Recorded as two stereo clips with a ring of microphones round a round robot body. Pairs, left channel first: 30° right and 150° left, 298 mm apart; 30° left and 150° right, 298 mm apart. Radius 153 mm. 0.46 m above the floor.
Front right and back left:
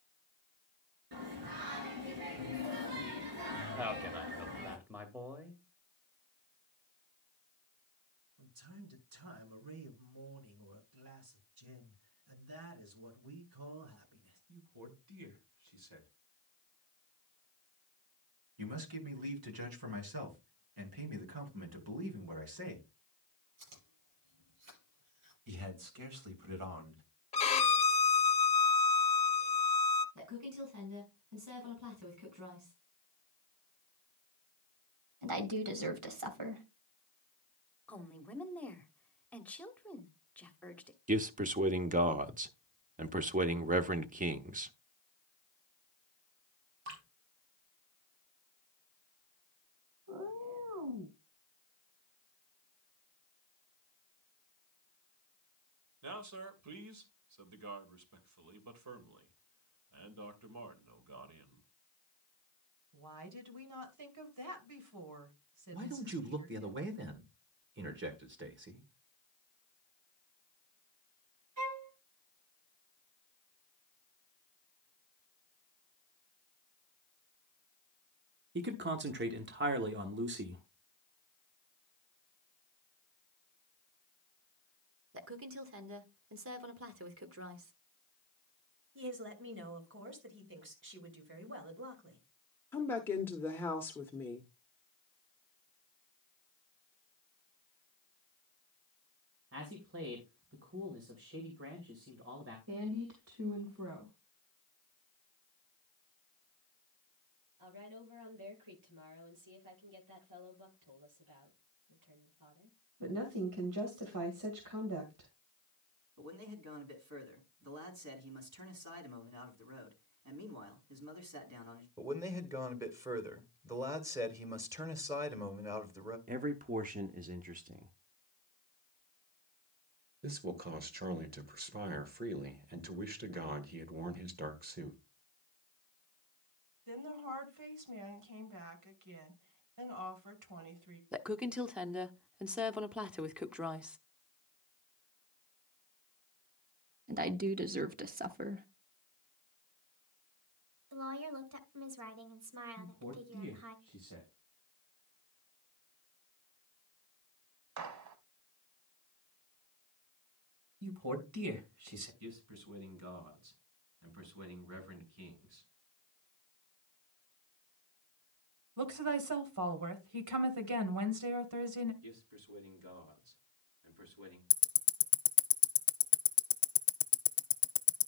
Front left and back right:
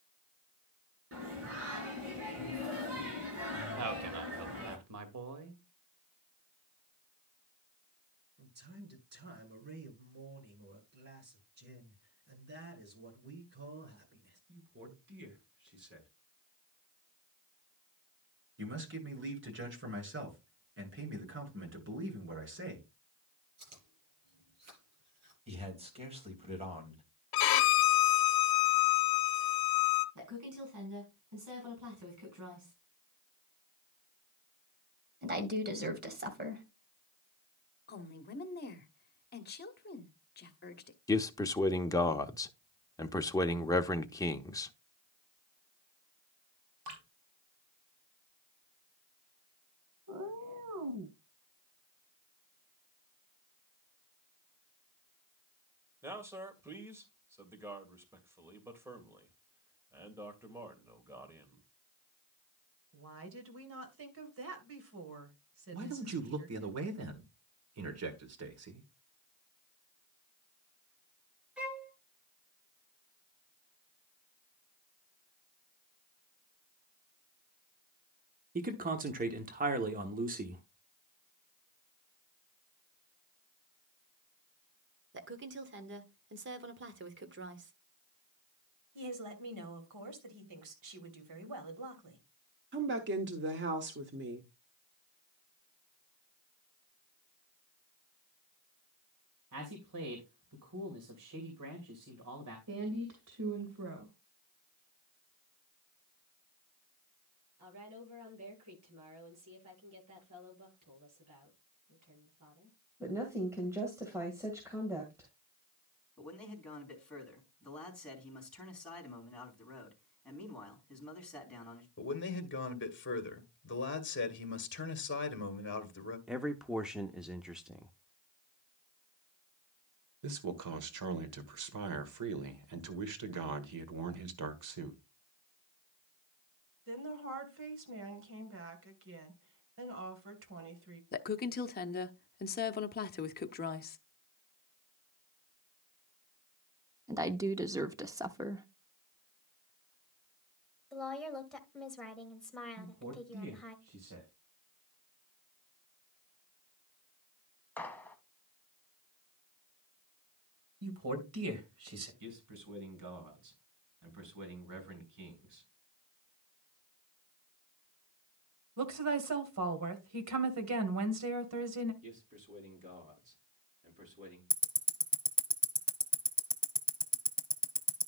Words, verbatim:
How can I help that, my boy? From time to time, a ray of morning or a glass of gin, and that is what we call happiness. You poor dear, she said. You must give me leave to judge for myself, and pay me the compliment of believing what I say. He had scarcely put it on. Let cook until tender, and serve on a platter with cooked rice. And I do deserve to suffer. Only women there, and children, Jeff urged. Gifts persuading gods, and persuading reverend kings. Now, sir, please, said the guard respectfully but firmly, and Doctor Martineau got in. Why did we not think of that before? Said Why Missus don't you look the other way, then? Interjected Stacy. He could concentrate entirely on Lucy. Let cook until tender, and serve on a platter with cooked rice. He has let me know, of course, that he thinks she would do very well at Lockley. Come back into the house with me. As he played, the coolness of shady branches seemed all about, bandied to and fro. I'll ride over on Bear Creek tomorrow and see if I can get that fellow Buck told us about, returned the father. But nothing can justify such conduct. But when they had gone a bit further, the lad said he must turn aside a moment out of the road, and meanwhile his mother sat down on his... But when they had gone a bit further, the lad said he must turn aside a moment out of the road. Every portion is interesting. This will cause Charlie to perspire freely and to wish to God he had worn his dark suit. Then the hard-faced man came back again and offered twenty-three. Let cook until tender, and serve on a platter with cooked rice. And I do deserve to suffer. The lawyer looked up from his writing and smiled at the figure in the high... she said. You poor dear, she said. Gifts persuading gods, and persuading reverend kings. Look to thyself, Falworth. He cometh again Wednesday or Thursday night. Gifts persuading gods, and persuading...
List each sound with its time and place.
1.1 s singing: 165° left, 7 m
3.8 s a man speaking: 125° right, 1.8 m
8.4 s a man speaking: 150° left, 6.5 m
14.5 s a man speaking: 155° left, 6.5 m
18.6 s a man speaking: 160° left, 7.5 m
23.6 s chewing: 175° left, 8.5 m
25.5 s a man speaking: 140° left, 3.5 m
27.3 s a violin: 40° left, 0.8 m
30.1 s a woman speaking: 175° right, 5.5 m
35.2 s a woman speaking: 150° left, 2.5 m
37.9 s a woman speaking: 50° left, 1.4 m
41.1 s a man speaking: 105° left, 1.0 m
46.9 s dripping: 175° right, 4 m
50.1 s a cat meowing: straight behind, 1.5 m
56.0 s a man speaking: 130° left, 2 m
62.9 s a woman speaking: 170° left, 2.5 m
65.7 s a man speaking: 165° right, 2.0 m
71.6 s a violin: 125° left, 1.8 m
78.5 s a man speaking: 170° left, 1.1 m
85.1 s a woman speaking: 175° left, 1.6 m
89.0 s a woman speaking: 160° right, 2.5 m
92.7 s a woman speaking: 110° right, 1.2 m
99.5 s a man speaking: 170° right, 2.5 m
102.7 s a woman speaking: straight behind, 2.5 m
107.6 s a woman speaking: 175° left, 9 m
113.0 s a woman speaking: 130° left, 2 m
116.2 s a man speaking: 115° left, 4.5 m
122.0 s a man speaking: 70° left, 1.9 m
126.3 s a man speaking: 125° left, 0.8 m
130.2 s a man speaking: 155° right, 1.6 m
136.9 s a woman speaking: 165° left, 3 m
141.1 s a woman speaking: 65° left, 0.9 m
147.1 s a woman speaking: 145° left, 0.8 m
150.9 s a woman speaking: 120° left, 1.9 m
152.8 s a man speaking: 175° left, 3 m
157.8 s a gunshot: 115° left, 1.0 m
160.8 s a man speaking: 175° left, 3 m
162.2 s a man speaking: 175° right, 4.5 m
168.8 s a woman speaking: 175° left, 2 m
172.0 s a man speaking: 145° left, 7 m
174.5 s ticking: 60° right, 1.1 m